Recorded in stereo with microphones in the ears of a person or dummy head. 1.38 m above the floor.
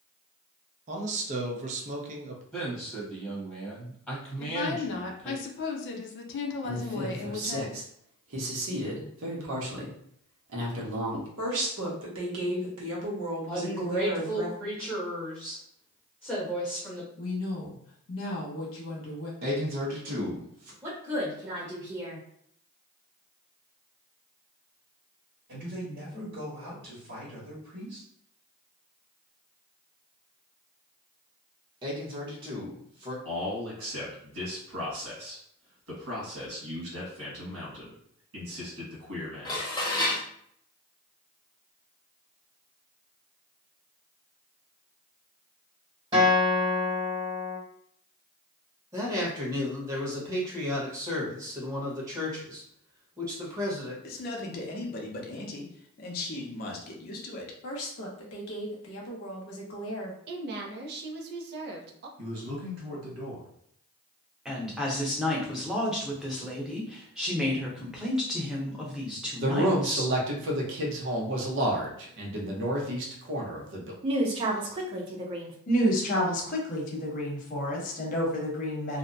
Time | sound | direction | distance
0.9 | a man speaking | 35° right (ahead or behind) | 0.6 m
2.5 | a man speaking | centre (ahead or behind) | 1.0 m
4.4 | a woman speaking | 65° left (ahead or behind) | 0.6 m
6.6 | a man speaking | 70° right (ahead or behind) | 1.1 m
11.4 | a woman speaking | 75° right (ahead or behind) | 1.1 m
13.5 | a woman speaking | centre (ahead or behind) | 0.8 m
17.2 | a woman speaking | 60° left (ahead or behind) | 0.8 m
19.4 | a man speaking | 75° right (ahead or behind) | 1.1 m
20.8 | a woman speaking | 15° right (ahead or behind) | 1.0 m
25.5 | a man speaking | 60° right (ahead or behind) | 1.4 m
31.8 | a man speaking | 25° right (ahead or behind) | 1.1 m
33.2 | a man speaking | 85° right | 1.7 m
39.5 | dishes clattering | 20° left (ahead or behind) | 0.7 m
46.1 | a guitar | 30° right (ahead or behind) | 1.8 m
48.9 | a man speaking | 20° right (ahead or behind) | 1.2 m
54.0 | a man speaking | 45° left (ahead or behind) | 0.6 m
57.6 | a woman speaking | 65° left (ahead or behind) | 0.8 m
60.3 | a woman speaking | 60° right (ahead or behind) | 0.6 m
62.2 | a man speaking | 85° right | 1.7 m
64.5 | a woman speaking | 5° right (ahead or behind) | 0.7 m
69.4 | a man speaking | 70° right (ahead or behind) | 0.8 m
74.0 | a woman speaking | 30° right (ahead or behind) | 0.5 m
75.7 | a woman speaking | 45° left (ahead or behind) | 0.9 m